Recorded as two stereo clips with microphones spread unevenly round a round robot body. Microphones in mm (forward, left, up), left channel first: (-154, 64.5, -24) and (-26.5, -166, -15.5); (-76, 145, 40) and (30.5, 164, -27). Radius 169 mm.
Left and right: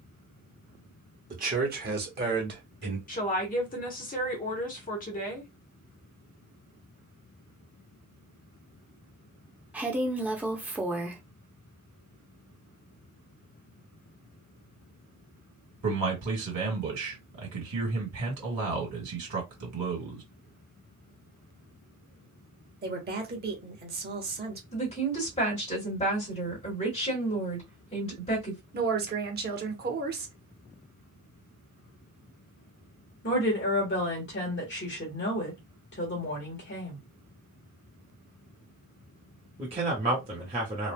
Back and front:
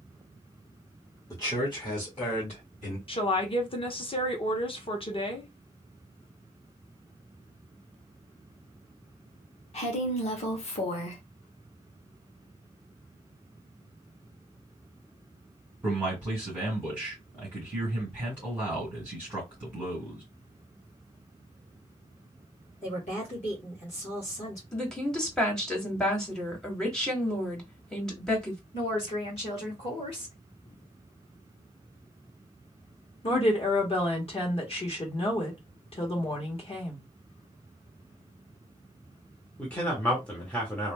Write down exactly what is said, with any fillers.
The church has erred in... Shall I give the necessary orders for today? Heading level four. From my place of ambush, I could hear him pant aloud as he struck the blows. They were badly beaten, and Saul's sons... The king dispatched as ambassador a rich young lord named Beckif... Nor's grandchildren, of course. Nor did Arabella intend that she should know it till the morning came. We cannot mount them in half an hour.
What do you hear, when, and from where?
1.3 s a man speaking: 65° right, 1.1 m; by 3.0 s 105° right, 1.6 m
3.1 s a woman speaking: 125° left, 0.9 m
9.7 s a woman speaking: 140° right, 0.7 m
15.8 s a man speaking: 45° right, 1.9 m
22.8 s a woman speaking: 105° right, 1.3 m
24.7 s a woman speaking: 65° left, 1.7 m
28.7 s a woman speaking: 100° right, 1.0 m
33.2 s a woman speaking: 135° left, 1.3 m
39.6 s a man speaking: 15° right, 0.9 m